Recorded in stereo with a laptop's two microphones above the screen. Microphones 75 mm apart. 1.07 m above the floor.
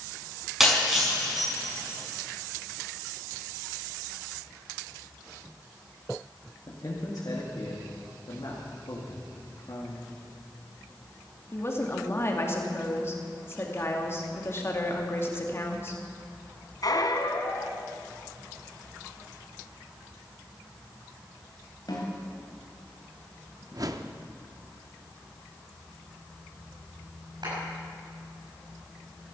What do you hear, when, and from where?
0.6 s breaking glass: 5° right (ahead or behind), 6 m
6.7 s a man speaking: 60° left (ahead or behind), 2.5 m
11.5 s a woman speaking: 35° left (ahead or behind), 2.5 m
16.8 s a squeak: 55° left (ahead or behind), 1.6 m
21.9 s a snare drum: 60° left (ahead or behind), 2.5 m
23.7 s a whoosh: 55° right (ahead or behind), 0.7 m
27.4 s a clap: 65° right (ahead or behind), 7 m